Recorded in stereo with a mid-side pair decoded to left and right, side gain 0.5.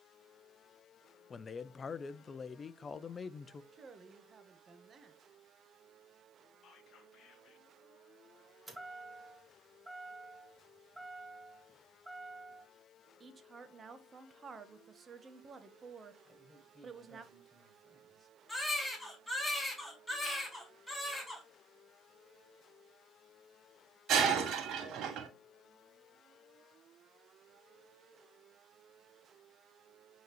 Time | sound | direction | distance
1.3 | a man speaking | 35° left | 0.6 m
3.7 | a man speaking | 40° right | 1.5 m
6.6 | whispering | 60° left | 0.8 m
8.7 | a chime | 15° right | 2.5 m
13.2 | a woman speaking | 30° right | 1.3 m
16.2 | a man speaking | 15° left | 6.5 m
18.5 | a baby crying | 10° left | 3 m
24.1 | breaking glass | 60° right | 2.5 m